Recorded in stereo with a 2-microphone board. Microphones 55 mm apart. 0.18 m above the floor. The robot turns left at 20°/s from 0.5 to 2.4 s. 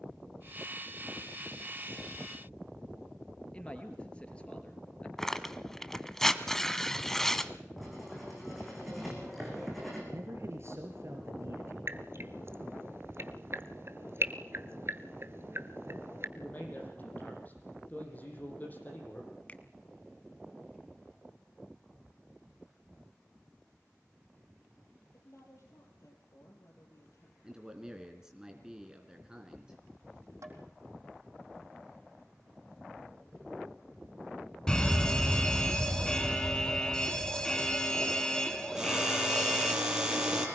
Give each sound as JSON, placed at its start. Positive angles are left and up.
{"t": 3.5, "sound": "a man speaking", "side_deg": 20, "distance_m": 3.5}
{"t": 5.2, "sound": "tearing paper", "side_deg": 10, "distance_m": 1.0}
{"t": 7.8, "sound": "writing", "side_deg": 0, "distance_m": 7.5}
{"t": 10.1, "sound": "a man speaking", "side_deg": -55, "distance_m": 3.0}
{"t": 11.9, "sound": "dripping", "side_deg": -50, "distance_m": 1.3}
{"t": 16.4, "sound": "a man speaking", "side_deg": 30, "distance_m": 7.5}
{"t": 19.5, "sound": "a finger snap", "side_deg": 25, "distance_m": 1.4}
{"t": 25.1, "sound": "a woman speaking", "side_deg": 65, "distance_m": 6.0}
{"t": 27.4, "sound": "a man speaking", "side_deg": -15, "distance_m": 2.5}
{"t": 30.4, "sound": "tapping", "side_deg": -65, "distance_m": 4.0}
{"t": 34.7, "sound": "a fire alarm", "side_deg": 15, "distance_m": 2.5}
{"t": 38.8, "sound": "a drill", "side_deg": -15, "distance_m": 6.0}